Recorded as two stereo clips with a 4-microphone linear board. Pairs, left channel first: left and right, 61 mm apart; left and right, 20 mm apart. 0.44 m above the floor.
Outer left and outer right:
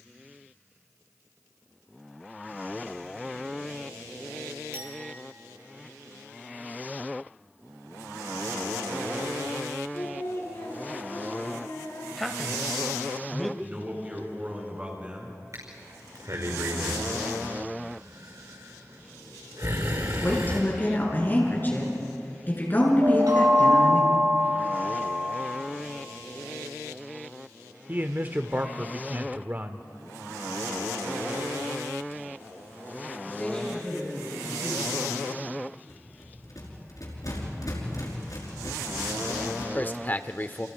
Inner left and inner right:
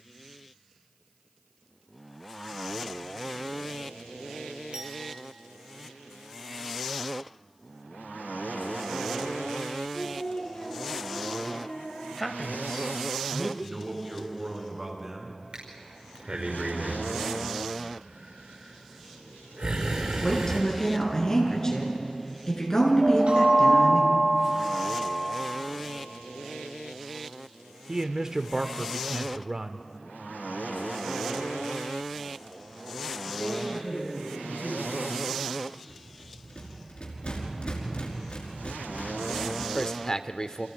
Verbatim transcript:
So what you're quarreling about them? Heavy breathing. Wait till I get out my handkerchief. If you're going to be affected, I mean... He and Mister Barker began to run. First pack had reformed.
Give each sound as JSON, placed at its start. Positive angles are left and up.
{"t": 4.7, "sound": "a clink", "side_deg": -40, "distance_m": 5.5}
{"t": 9.9, "sound": "singing", "side_deg": 55, "distance_m": 4.5}
{"t": 12.2, "sound": "a man speaking", "side_deg": 5, "distance_m": 1.7}
{"t": 13.6, "sound": "a man speaking", "side_deg": -25, "distance_m": 5.5}
{"t": 15.5, "sound": "breathing", "side_deg": -55, "distance_m": 5.0}
{"t": 20.2, "sound": "a woman speaking", "side_deg": 30, "distance_m": 6.0}
{"t": 23.0, "sound": "a chime", "side_deg": -70, "distance_m": 4.5}
{"t": 27.9, "sound": "a man speaking", "side_deg": -30, "distance_m": 0.8}
{"t": 33.2, "sound": "a man speaking", "side_deg": 15, "distance_m": 7.5}
{"t": 35.9, "sound": "a rattle", "side_deg": 70, "distance_m": 5.0}
{"t": 39.8, "sound": "a man speaking", "side_deg": 30, "distance_m": 0.9}